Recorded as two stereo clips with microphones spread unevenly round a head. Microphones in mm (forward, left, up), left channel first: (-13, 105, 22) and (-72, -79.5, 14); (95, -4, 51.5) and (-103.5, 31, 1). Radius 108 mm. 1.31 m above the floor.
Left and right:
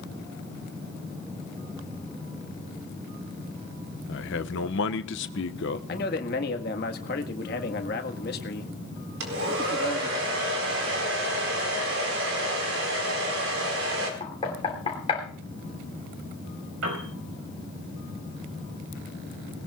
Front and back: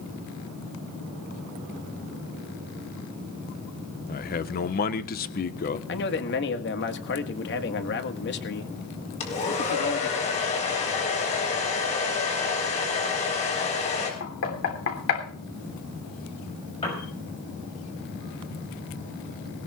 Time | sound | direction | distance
4.1 | a man speaking | 40° left | 1.2 m
5.9 | a man speaking | 25° left | 1.6 m
9.2 | a hair dryer | 70° right | 4 m
14.2 | knocking | 5° left | 3 m
16.8 | a piano | 75° right | 5.5 m